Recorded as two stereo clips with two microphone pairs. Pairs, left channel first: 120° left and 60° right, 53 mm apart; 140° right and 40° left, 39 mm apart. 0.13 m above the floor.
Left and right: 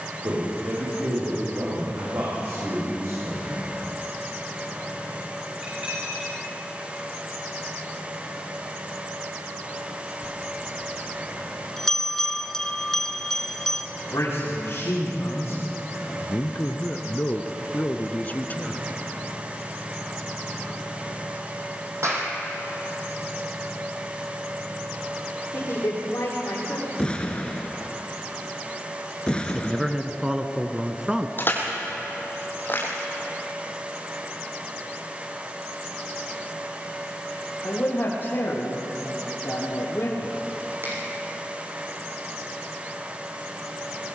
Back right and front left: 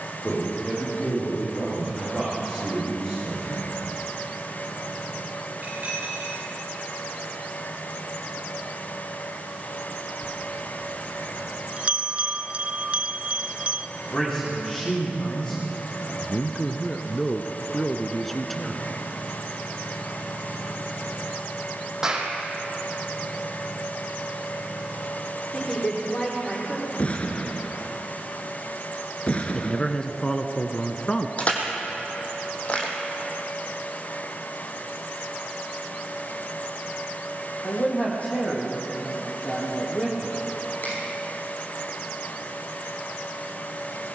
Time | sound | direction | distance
0.2 | a man speaking | 55° right | 9 m
5.6 | dishes clattering | 5° right | 8 m
10.2 | a bell | 45° left | 0.8 m
14.1 | a man speaking | 160° left | 8 m
16.2 | a man speaking | 140° left | 1.2 m
22.0 | a clap | 35° right | 4.5 m
25.5 | a woman speaking | 160° left | 8.5 m
27.0 | an explosion | 175° right | 1.4 m
29.6 | a man speaking | 115° right | 1.1 m
31.4 | crushing | 170° left | 3.5 m
37.6 | a man speaking | 170° left | 4 m
40.8 | a finger snap | 105° right | 6.5 m